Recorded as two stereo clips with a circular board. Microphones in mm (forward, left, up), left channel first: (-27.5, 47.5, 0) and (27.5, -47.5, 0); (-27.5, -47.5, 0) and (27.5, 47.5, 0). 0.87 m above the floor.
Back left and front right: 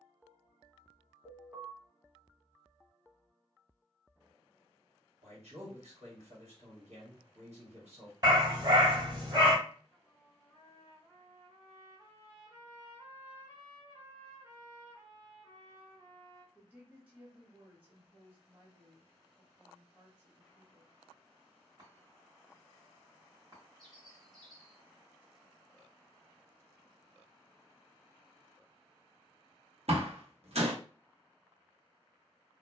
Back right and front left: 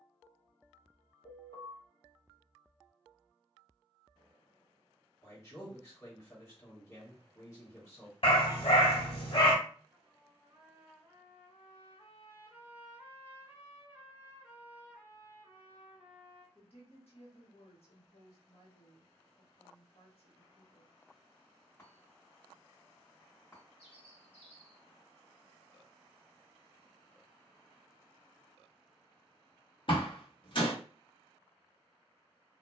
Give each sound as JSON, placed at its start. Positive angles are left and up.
{"t": 1.2, "sound": "an alarm", "azimuth_deg": -130, "distance_m": 1.2}
{"t": 5.2, "sound": "a man speaking", "azimuth_deg": -60, "distance_m": 1.3}
{"t": 8.2, "sound": "a dog barking", "azimuth_deg": -105, "distance_m": 1.1}
{"t": 9.9, "sound": "a trumpet", "azimuth_deg": 115, "distance_m": 1.0}
{"t": 16.6, "sound": "a woman speaking", "azimuth_deg": -135, "distance_m": 1.0}
{"t": 21.8, "sound": "a chime", "azimuth_deg": -65, "distance_m": 1.2}
{"t": 23.8, "sound": "a bird", "azimuth_deg": -110, "distance_m": 0.9}
{"t": 29.9, "sound": "a door slam", "azimuth_deg": -80, "distance_m": 0.7}